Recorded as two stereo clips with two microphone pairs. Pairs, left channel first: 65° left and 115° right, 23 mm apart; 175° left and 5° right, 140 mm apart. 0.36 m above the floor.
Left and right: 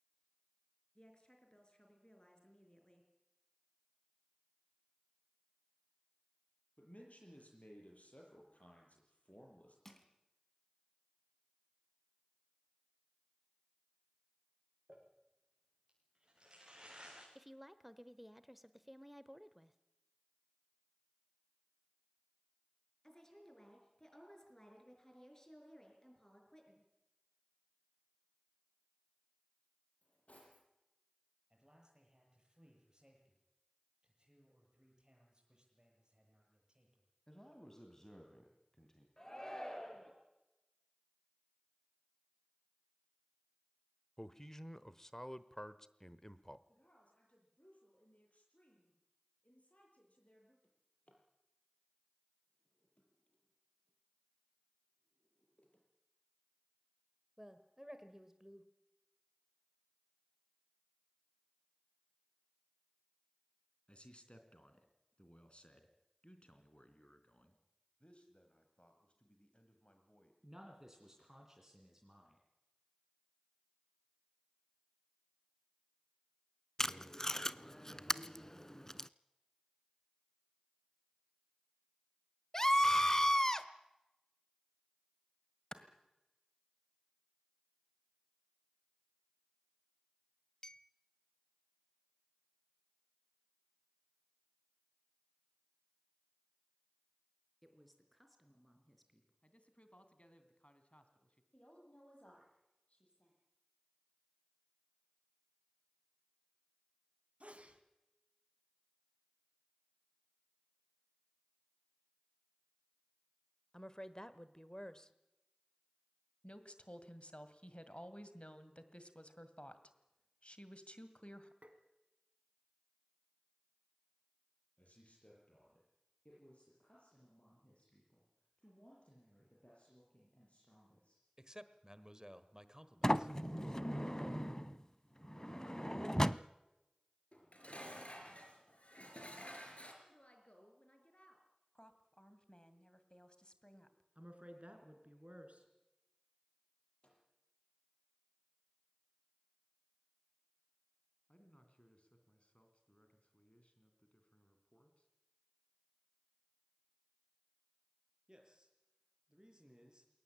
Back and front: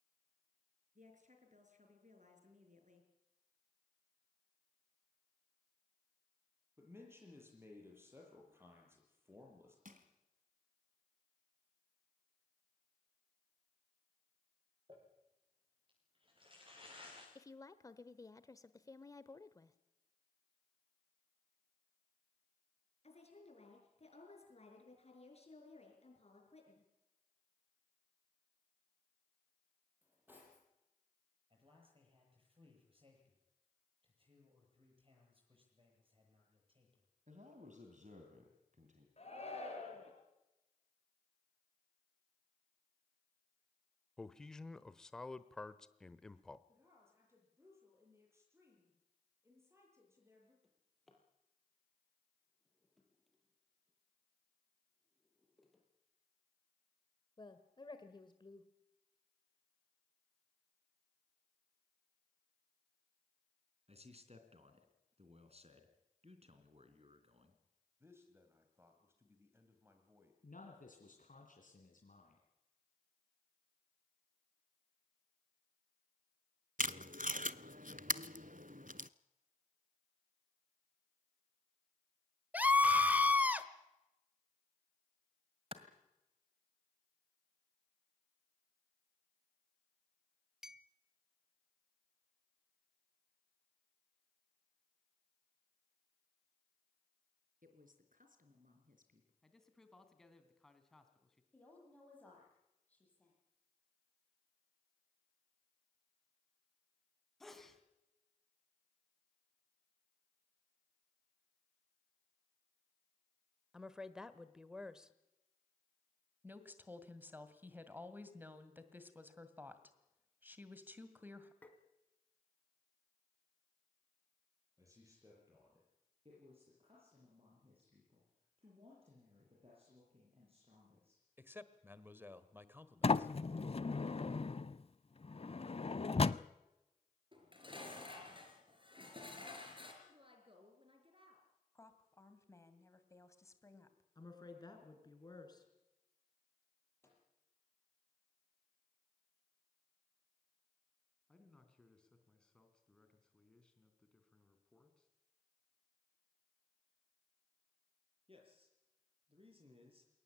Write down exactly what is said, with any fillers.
The exchequer bills shall be realized immediately. But mention is made of several kinds of formless. If you like, I'll give you the address of the family I boarded with. As they turned away, they almost collided with Hideyoshi O'Leary and Paula Quinton. At last they had to flee for safety, to two or three towns which the Vandals had not yet taken. As I was observing, continued. Cohesion of solid parts and impulse. The girls acted brutal in the extreme, incited to their... Well, I reckon he was blue. As he stepped on it, the whale said, "Do tell me where you are going." This, then, I thought, was to be the end of my voyage. None of this was conscious in his mind. It was the custom among his people. I disapprove altogether of the cottage hospital. She... The old Noah's Ark, she said. I'm afraid that would be worse. Noakes told himself he had always known that this was her thought. She was too clear. As he stepped on it, it was the custom among his people to want to marry the best looking and strongest. Accept, mademoiselle, my compliments. Where will I go when I get out? Crop armed man never fails to spring up. I'm afraid that would be worse. I do not care to set myself to the reconciliation of the differing reports. Yes, the reason is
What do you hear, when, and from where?
0.9 s a woman speaking: 20° left, 5.5 m
6.8 s a man speaking: 65° left, 7.5 m
9.8 s crushing: 5° right, 2.5 m
14.9 s crumpling: 60° right, 8 m
17.4 s a woman speaking: 170° left, 0.8 m
23.0 s a woman speaking: 135° left, 6 m
30.0 s cutlery clinking: 70° left, 8 m
31.5 s a man speaking: 55° right, 9.5 m
37.3 s a man speaking: straight ahead, 3 m
39.2 s a shout: 135° left, 8 m
44.2 s a man speaking: 95° left, 0.9 m
46.7 s a woman speaking: 65° left, 8.5 m
50.6 s a drawer: 85° left, 4.5 m
57.4 s a woman speaking: 170° right, 1.6 m
63.9 s a man speaking: 35° left, 3.5 m
68.0 s a man speaking: 60° left, 2.5 m
70.4 s a man speaking: 175° left, 3 m
76.8 s tape being pulled: straight ahead, 0.5 m
82.5 s a scream: 60° left, 1.2 m
85.7 s a clap: 30° left, 1.9 m
90.6 s a clink: 80° left, 0.6 m
97.6 s a woman speaking: 20° right, 4.5 m
99.4 s a man speaking: 85° left, 2.5 m
101.5 s a woman speaking: 95° left, 10 m
107.4 s a sneeze: 100° right, 3 m
113.7 s a woman speaking: 75° left, 1.1 m
116.4 s a woman speaking: 70° left, 2 m
121.6 s tapping: 110° right, 2 m
124.8 s a man speaking: 60° left, 8 m
126.2 s a woman speaking: 40° left, 9 m
131.4 s a man speaking: 75° right, 1.4 m
133.0 s a sliding door: 130° left, 0.6 m
137.3 s dishes clattering: 45° left, 4.5 m
140.0 s a woman speaking: 45° left, 5 m
141.8 s a woman speaking: 110° left, 2.5 m
144.2 s a woman speaking: 125° right, 4.5 m
147.0 s a microwave: 100° left, 6.5 m
151.3 s a man speaking: 90° left, 4 m
158.3 s a man speaking: 55° right, 6 m